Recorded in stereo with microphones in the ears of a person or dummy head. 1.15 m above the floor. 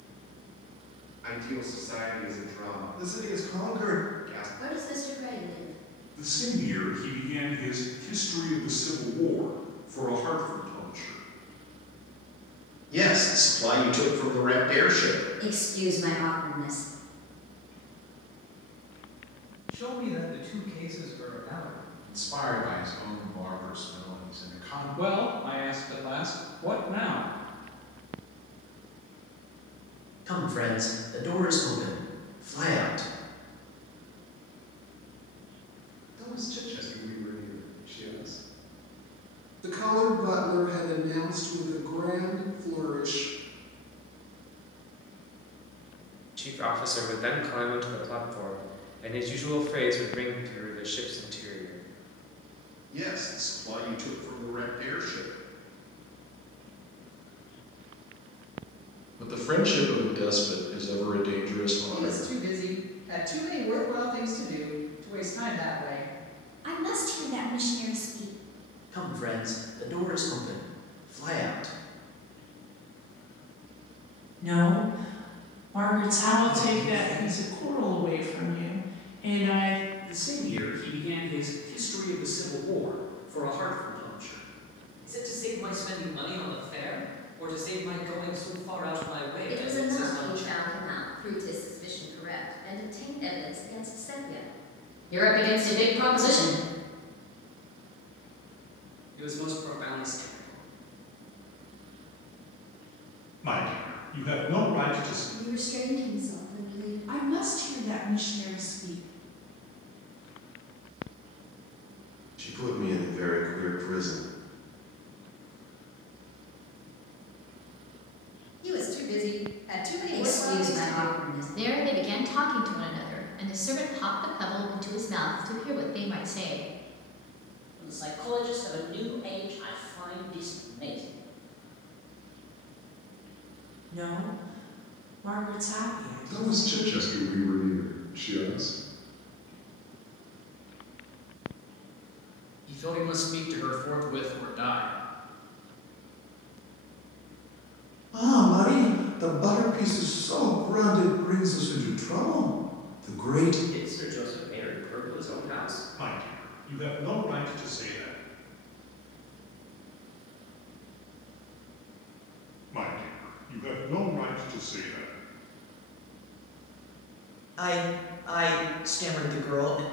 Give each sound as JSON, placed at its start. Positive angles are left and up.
{"t": 1.2, "sound": "a man speaking", "side_deg": -50, "distance_m": 1.5}
{"t": 3.0, "sound": "a man speaking", "side_deg": -30, "distance_m": 0.7}
{"t": 4.6, "sound": "a woman speaking", "side_deg": -65, "distance_m": 1.1}
{"t": 6.2, "sound": "a man speaking", "side_deg": 40, "distance_m": 0.9}
{"t": 12.9, "sound": "a man speaking", "side_deg": 5, "distance_m": 1.2}
{"t": 15.4, "sound": "a woman speaking", "side_deg": -45, "distance_m": 1.2}
{"t": 19.7, "sound": "a man speaking", "side_deg": 50, "distance_m": 0.8}
{"t": 22.0, "sound": "a man speaking", "side_deg": -10, "distance_m": 1.9}
{"t": 25.0, "sound": "a man speaking", "side_deg": -20, "distance_m": 0.6}
{"t": 30.3, "sound": "a man speaking", "side_deg": 50, "distance_m": 1.0}
{"t": 36.2, "sound": "a man speaking", "side_deg": -10, "distance_m": 1.6}
{"t": 39.6, "sound": "a woman speaking", "side_deg": -65, "distance_m": 0.6}
{"t": 46.4, "sound": "a man speaking", "side_deg": 0, "distance_m": 0.6}
{"t": 52.9, "sound": "a man speaking", "side_deg": -45, "distance_m": 1.1}
{"t": 59.2, "sound": "a man speaking", "side_deg": 0, "distance_m": 0.7}
{"t": 61.9, "sound": "a woman speaking", "side_deg": -70, "distance_m": 1.8}
{"t": 66.6, "sound": "a woman speaking", "side_deg": -35, "distance_m": 0.6}
{"t": 68.9, "sound": "a man speaking", "side_deg": 45, "distance_m": 0.9}
{"t": 74.4, "sound": "a woman speaking", "side_deg": -10, "distance_m": 1.9}
{"t": 76.2, "sound": "a woman speaking", "side_deg": 70, "distance_m": 0.8}
{"t": 80.1, "sound": "a man speaking", "side_deg": 60, "distance_m": 1.0}
{"t": 85.0, "sound": "a man speaking", "side_deg": -15, "distance_m": 1.9}
{"t": 89.5, "sound": "a woman speaking", "side_deg": 55, "distance_m": 0.9}
{"t": 95.1, "sound": "a woman speaking", "side_deg": 75, "distance_m": 0.8}
{"t": 99.2, "sound": "a man speaking", "side_deg": -30, "distance_m": 1.7}
{"t": 103.4, "sound": "a man speaking", "side_deg": 50, "distance_m": 1.0}
{"t": 105.3, "sound": "a woman speaking", "side_deg": -45, "distance_m": 0.9}
{"t": 107.1, "sound": "a woman speaking", "side_deg": -40, "distance_m": 1.3}
{"t": 112.4, "sound": "a man speaking", "side_deg": -5, "distance_m": 1.9}
{"t": 118.6, "sound": "a woman speaking", "side_deg": 70, "distance_m": 0.7}
{"t": 120.1, "sound": "a woman speaking", "side_deg": 35, "distance_m": 0.9}
{"t": 121.5, "sound": "a woman speaking", "side_deg": -5, "distance_m": 0.7}
{"t": 127.8, "sound": "a man speaking", "side_deg": 15, "distance_m": 1.0}
{"t": 133.9, "sound": "a woman speaking", "side_deg": -75, "distance_m": 0.8}
{"t": 136.3, "sound": "a man speaking", "side_deg": -60, "distance_m": 1.8}
{"t": 142.7, "sound": "a man speaking", "side_deg": 35, "distance_m": 0.6}
{"t": 148.1, "sound": "a woman speaking", "side_deg": 35, "distance_m": 1.0}
{"t": 153.7, "sound": "a man speaking", "side_deg": 50, "distance_m": 1.2}
{"t": 156.0, "sound": "a man speaking", "side_deg": -25, "distance_m": 1.6}
{"t": 162.7, "sound": "a man speaking", "side_deg": 55, "distance_m": 0.8}
{"t": 167.6, "sound": "a man speaking", "side_deg": 10, "distance_m": 0.6}